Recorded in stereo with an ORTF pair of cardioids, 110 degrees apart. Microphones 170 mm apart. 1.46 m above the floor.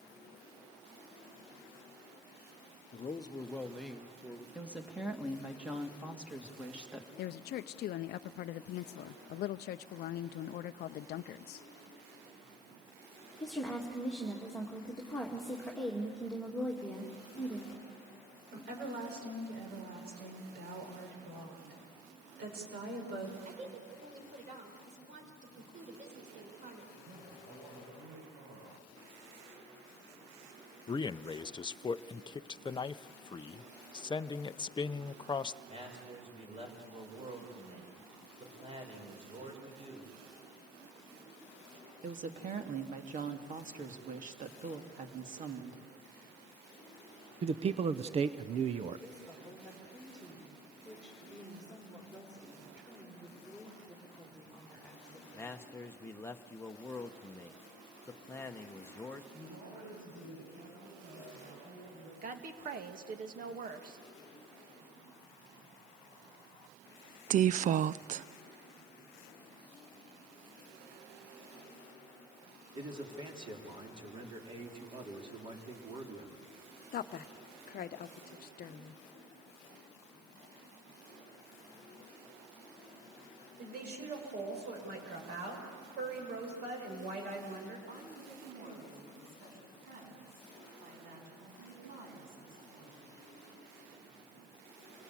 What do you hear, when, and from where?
2.9 s a man speaking: 40° left, 0.9 m; by 4.5 s 10° right, 1.8 m
4.5 s a woman speaking: 5° right, 2.5 m
7.2 s a woman speaking: 65° left, 0.5 m
13.4 s a woman speaking: 5° left, 2.5 m
18.5 s a woman speaking: 65° right, 6 m
23.4 s a woman speaking: 45° right, 5.5 m
27.0 s a man speaking: 65° right, 8 m
30.9 s a man speaking: 25° left, 0.6 m
35.7 s a man speaking: 35° right, 6 m
42.0 s a woman speaking: 45° right, 2 m
47.4 s a man speaking: 35° right, 0.8 m
49.0 s a woman speaking: 10° right, 4.5 m
55.3 s a man speaking: 10° left, 1.0 m
59.3 s a man speaking: 55° right, 9.5 m
62.2 s a woman speaking: 50° right, 2 m
67.3 s a woman speaking: 45° right, 0.5 m
72.8 s a man speaking: 30° right, 3.5 m
76.9 s a woman speaking: 55° left, 0.9 m
83.6 s a woman speaking: 60° right, 7 m
87.9 s a woman speaking: 55° right, 9 m